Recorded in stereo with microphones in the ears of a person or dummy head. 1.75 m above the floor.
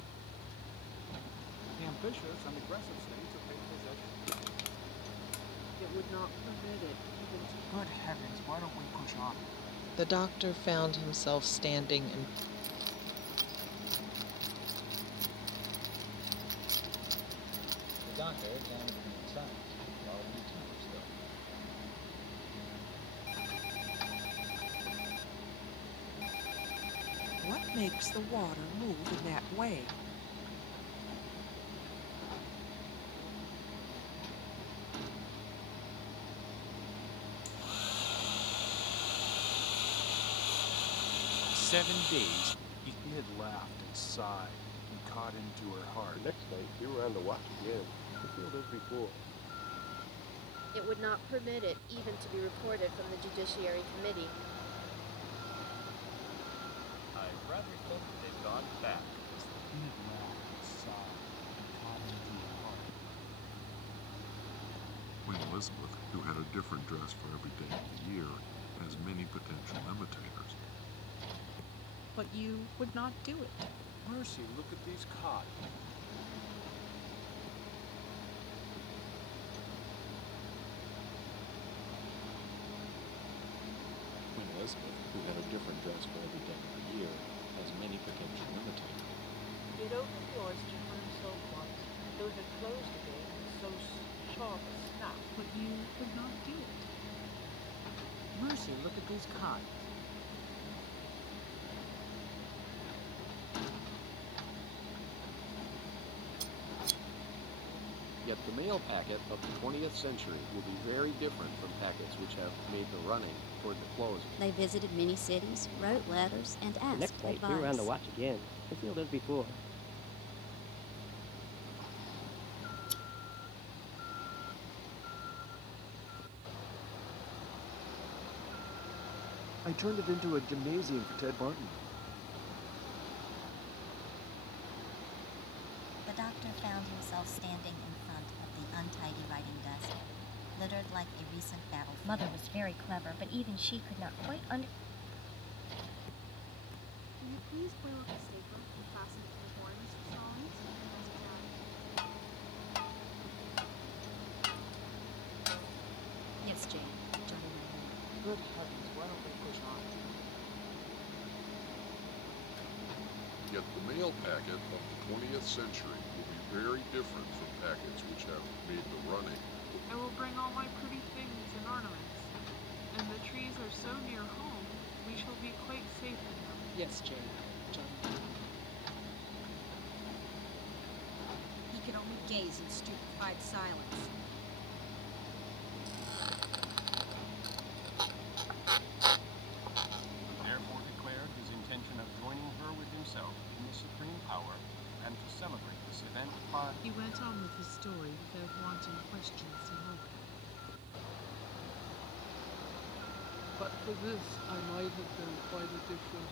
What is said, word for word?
Ambitious and aggressive states have taken possession. It would not permit it even to... Good heavens, why don't we push on? The doctor found himself standing in... The doctor examined the inside, while the temper still. What makes the water move in that way? Seven days, Ethan had laughed and sighed and caught into her heart. The next night, we were on the watch again, the field as before. It would not permit it even to be reported from the Judiciary Committee. I rather think they've gone back. Ethan had laughed and sighed and caught into her heart. Queen Elizabeth, who had a different dress for every day of the year, has many potential imitators. But you would not do it. Mercy, look at these cots. Queen Elizabeth, who had a different dress for every day of the year, has many potential imitators. He had opened the oyster for himself once, though it had closed again with so sharp a snap. But you would not do it. Mercy, look at these cots. Yet the mail packet of the twentieth century will be very different from packets which have made the running toward the close. They visited many cities, wrote letters, and asked the next day, advice. We were on the watch again, the field as before. I turned it into a gymnasium for Ted Barton. The doctor found himself standing in front of the untidy writing desk, littered like a recent battlefield. Mother was very clever, but even she could not quite under... Can you please boil up the stapler and fasten it to the board, Mister Stallings? Yes, Jane. Johnny Mayer. Good heavens, why don't we push on? Yet the mail packet of the twentieth century will be very different from packets which have made the running. I will bring all my pretty things and ornaments, and the trees are so near home, we shall be quite safe in them. Yes, Jane. John. He could only gaze in stupefied silence. Therefore declared his intention of joining her with himself in the supreme power, and to celebrate this event by... He went on with his story without wanting questions to help him. But for this, I might have been quite a different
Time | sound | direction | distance
1.8 | a man speaking | 30° left (ahead or behind) | ?
4.3 | crushing | 50° left (ahead or behind) | ?
5.8 | a woman speaking | 55° left (ahead or behind) | ?
7.7 | a woman speaking | 20° left (ahead or behind) | ?
10.0 | a woman speaking | 30° left (ahead or behind) | ?
12.4 | keys jangling | 20° right (ahead or behind) | ?
18.1 | a man speaking | 25° right (ahead or behind) | ?
23.3 | a ringtone | 45° left (ahead or behind) | ?
27.4 | a woman speaking | 45° left (ahead or behind) | ?
37.5 | a hair dryer | 85° left | ?
41.5 | a man speaking | 80° left | ?
43.0 | a man speaking | 20° left (ahead or behind) | ?
46.1 | a man speaking | 30° left (ahead or behind) | ?
50.7 | a woman speaking | 45° right (ahead or behind) | ?
57.1 | a man speaking | 70° left (ahead or behind) | ?
59.7 | a man speaking | 50° left (ahead or behind) | ?
65.3 | a man speaking | 65° left (ahead or behind) | ?
72.2 | a woman speaking | 85° left | ?
74.0 | a man speaking | 50° left (ahead or behind) | ?
84.4 | a man speaking | 35° right (ahead or behind) | ?
89.8 | a woman speaking | 5° left (ahead or behind) | ?
95.4 | a woman speaking | 50° left (ahead or behind) | ?
98.3 | a man speaking | 80° right | ?
106.4 | scissors | 50° right (ahead or behind) | ?
108.2 | a man speaking | 35° right (ahead or behind) | ?
114.4 | a woman speaking | 80° left | ?
116.9 | a man speaking | 10° right (ahead or behind) | ?
122.7 | scissors | 5° left (ahead or behind) | ?
129.7 | a man speaking | 15° right (ahead or behind) | ?
136.1 | a woman speaking | 60° left (ahead or behind) | ?
142.0 | a woman speaking | 5° right (ahead or behind) | ?
147.2 | a woman speaking | 75° right (ahead or behind) | ?
152.0 | tapping | 55° left (ahead or behind) | ?
156.4 | a woman speaking | 80° right | ?
158.2 | a woman speaking | 30° right (ahead or behind) | ?
163.5 | a man speaking | 60° left (ahead or behind) | ?
169.9 | a woman speaking | 5° left (ahead or behind) | ?
176.7 | a woman speaking | 30° right (ahead or behind) | ?
181.7 | a woman speaking | 65° right (ahead or behind) | ?
185.9 | a squeak | 25° right (ahead or behind) | ?
190.3 | a man speaking | 20° right (ahead or behind) | ?
196.8 | a woman speaking | 60° left (ahead or behind) | ?
203.6 | a woman speaking | 5° right (ahead or behind) | ?